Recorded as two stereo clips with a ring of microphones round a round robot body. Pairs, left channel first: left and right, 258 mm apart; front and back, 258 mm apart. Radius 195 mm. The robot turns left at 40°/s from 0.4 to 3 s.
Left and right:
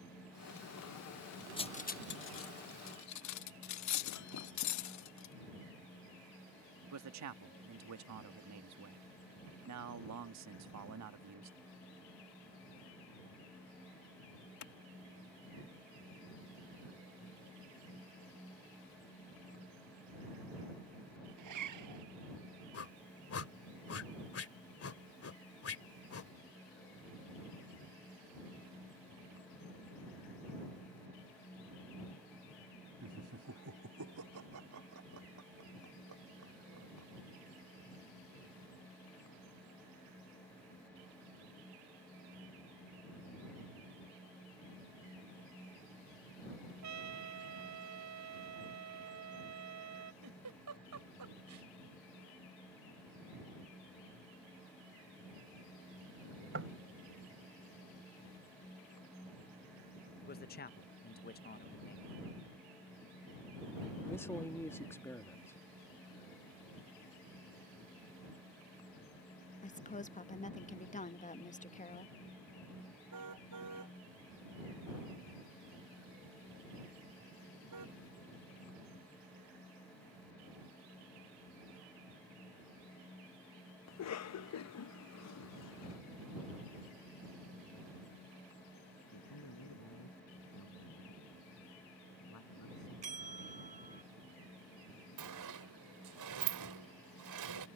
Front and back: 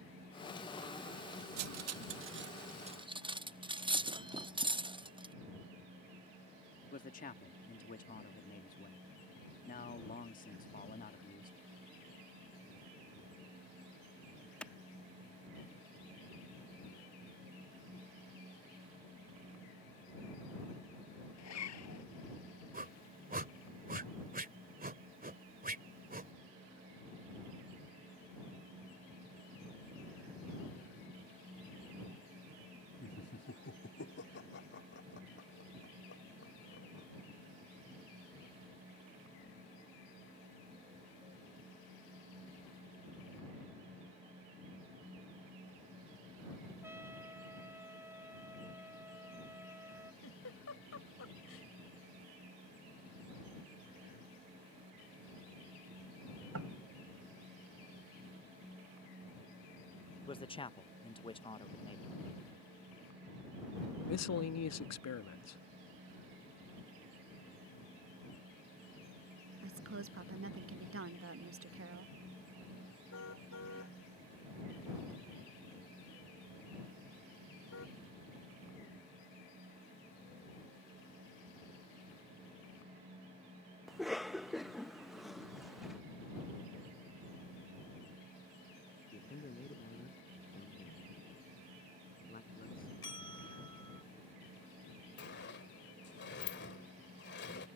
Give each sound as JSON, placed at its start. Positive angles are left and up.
{"t": 1.6, "sound": "cutlery clinking", "azimuth_deg": 165}
{"t": 6.9, "sound": "a man speaking", "azimuth_deg": -65}
{"t": 14.6, "sound": "a clap", "azimuth_deg": 85}
{"t": 21.4, "sound": "a zipper", "azimuth_deg": -50}
{"t": 22.7, "sound": "a whoosh", "azimuth_deg": 120}
{"t": 33.0, "sound": "laughter", "azimuth_deg": -55}
{"t": 46.8, "sound": "a trumpet", "azimuth_deg": -95}
{"t": 50.2, "sound": "a giggle", "azimuth_deg": -55}
{"t": 56.5, "sound": "knocking", "azimuth_deg": -125}
{"t": 60.3, "sound": "a man speaking", "azimuth_deg": 60}
{"t": 64.1, "sound": "a man speaking", "azimuth_deg": 10}
{"t": 69.6, "sound": "a woman speaking", "azimuth_deg": 150}
{"t": 73.1, "sound": "a car horn", "azimuth_deg": -55}
{"t": 83.9, "sound": "a cough", "azimuth_deg": 90}
{"t": 89.1, "sound": "a man speaking", "azimuth_deg": 55}
{"t": 93.0, "sound": "a bell", "azimuth_deg": -60}
{"t": 95.2, "sound": "a sliding door", "azimuth_deg": -65}